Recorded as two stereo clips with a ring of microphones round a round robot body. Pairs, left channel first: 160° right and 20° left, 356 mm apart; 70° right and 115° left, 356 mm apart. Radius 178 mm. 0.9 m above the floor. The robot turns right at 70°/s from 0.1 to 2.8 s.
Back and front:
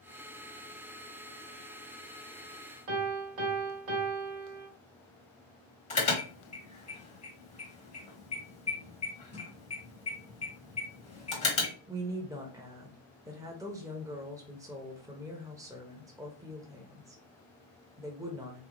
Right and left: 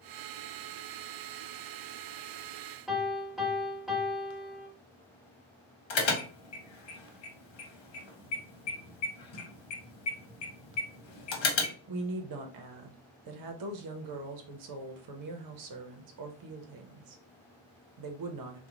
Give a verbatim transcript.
We need not add that had those young girls been sold for mere house servants or field hands, they would not have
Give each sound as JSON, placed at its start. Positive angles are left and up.
{"t": 2.9, "sound": "a piano", "azimuth_deg": 25, "distance_m": 1.0}
{"t": 5.9, "sound": "an alarm", "azimuth_deg": -85, "distance_m": 1.1}
{"t": 11.9, "sound": "a woman speaking", "azimuth_deg": 100, "distance_m": 0.7}